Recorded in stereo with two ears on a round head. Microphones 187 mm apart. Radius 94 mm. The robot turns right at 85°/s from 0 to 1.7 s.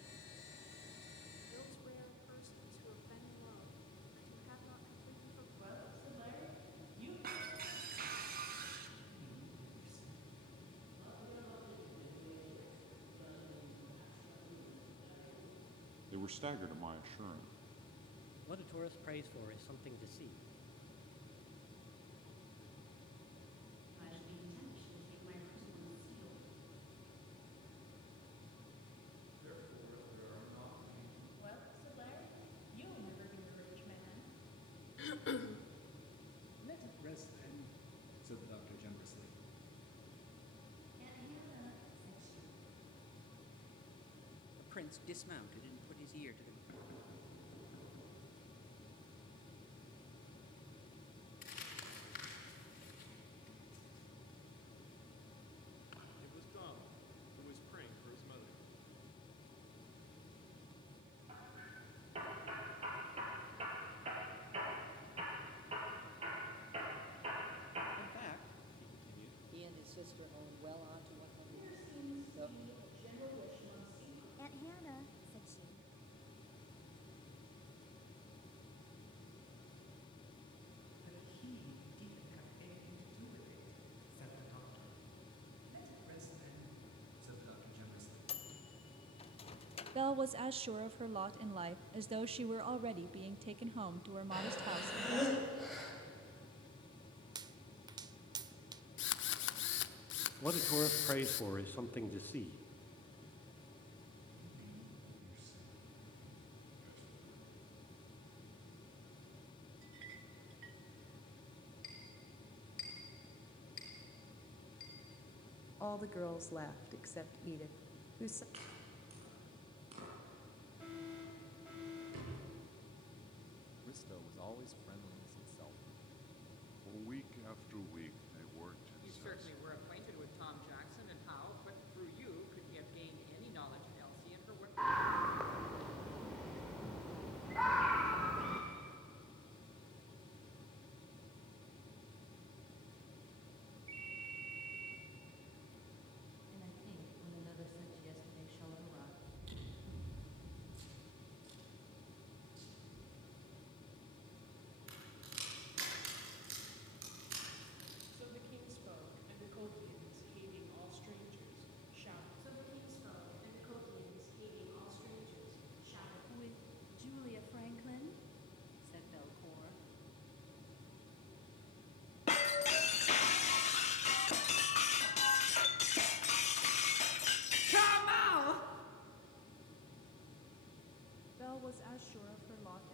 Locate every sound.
1.5 s a woman speaking: 45° left (ahead or behind), 2 m; by 5.5 s 60° left (ahead or behind), 2 m
5.5 s a woman speaking: 30° right (ahead or behind), 6 m
7.2 s breaking glass: 45° right (ahead or behind), 2.0 m
9.0 s a man speaking: 5° right (ahead or behind), 7 m
11.0 s a man speaking: 25° right (ahead or behind), 8.5 m
16.1 s a man speaking: 30° right (ahead or behind), 0.7 m
18.5 s a man speaking: 40° left (ahead or behind), 0.7 m
23.9 s a woman speaking: 5° right (ahead or behind), 8 m
29.4 s a man speaking: 55° right (ahead or behind), 8.5 m
31.4 s a woman speaking: 35° left (ahead or behind), 4.5 m
35.0 s throat clearing: 55° left (ahead or behind), 0.9 m
36.6 s a man speaking: 40° left (ahead or behind), 1.2 m
41.0 s a woman speaking: 40° right (ahead or behind), 5 m
44.6 s a man speaking: 40° left (ahead or behind), 0.8 m
46.7 s knocking: 45° left (ahead or behind), 6 m
51.4 s crumpling: 45° left (ahead or behind), 5.5 m
56.2 s a man speaking: 50° left (ahead or behind), 1.8 m
61.3 s hammering: 30° right (ahead or behind), 5.5 m
68.0 s a man speaking: 35° left (ahead or behind), 1.1 m
69.5 s a man speaking: 30° right (ahead or behind), 1.0 m
71.5 s a woman speaking: 35° right (ahead or behind), 3.5 m
74.4 s a woman speaking: 10° left (ahead or behind), 0.7 m
81.0 s a man speaking: 25° left (ahead or behind), 5.5 m
85.7 s a man speaking: 75° right (ahead or behind), 4.5 m
88.3 s a microwave: 30° left (ahead or behind), 0.8 m
90.0 s a woman speaking: 30° right (ahead or behind), 0.7 m
94.3 s breathing: centre (ahead or behind), 4 m
97.3 s a pop: 20° right (ahead or behind), 0.6 m
99.0 s a drill: 55° left (ahead or behind), 0.9 m
100.4 s a man speaking: 10° left (ahead or behind), 1.0 m
104.3 s a man speaking: 55° right (ahead or behind), 6 m
109.8 s a clink: 65° right (ahead or behind), 1.2 m
111.8 s a clink: 45° left (ahead or behind), 6 m
115.8 s a woman speaking: 10° left (ahead or behind), 0.9 m
118.5 s chopping: 30° right (ahead or behind), 8 m
120.8 s an alarm: 5° right (ahead or behind), 5 m
122.1 s a door slam: 70° right (ahead or behind), 8.5 m
123.8 s a man speaking: 20° left (ahead or behind), 0.7 m
126.8 s a man speaking: 5° left (ahead or behind), 0.6 m
129.0 s a woman speaking: 55° left (ahead or behind), 1.9 m
134.8 s a scream: centre (ahead or behind), 2.5 m
143.9 s a ringtone: 30° right (ahead or behind), 3 m
146.5 s a woman speaking: centre (ahead or behind), 5 m
149.2 s chewing: 65° right (ahead or behind), 10 m
154.9 s a crack: 70° right (ahead or behind), 7.5 m
158.1 s a woman speaking: 35° right (ahead or behind), 3.5 m
162.4 s a woman speaking: 20° right (ahead or behind), 7 m
166.3 s a woman speaking: 40° left (ahead or behind), 1.7 m
172.3 s breaking glass: 35° left (ahead or behind), 0.6 m
177.7 s a shout: 45° left (ahead or behind), 1.4 m
181.4 s a woman speaking: 10° left (ahead or behind), 1.0 m